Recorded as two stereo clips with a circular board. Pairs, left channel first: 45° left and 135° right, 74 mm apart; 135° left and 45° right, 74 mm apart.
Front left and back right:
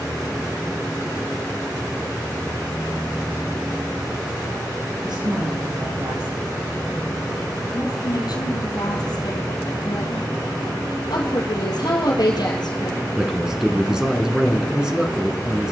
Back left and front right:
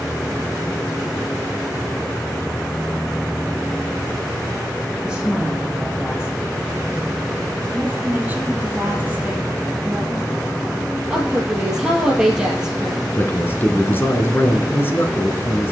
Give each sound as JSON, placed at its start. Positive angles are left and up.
{"t": 5.0, "sound": "a woman speaking", "azimuth_deg": -125, "distance_m": 9.5}
{"t": 7.7, "sound": "a woman speaking", "azimuth_deg": 25, "distance_m": 4.0}
{"t": 11.1, "sound": "a woman speaking", "azimuth_deg": 35, "distance_m": 3.0}
{"t": 13.2, "sound": "a man speaking", "azimuth_deg": 150, "distance_m": 1.8}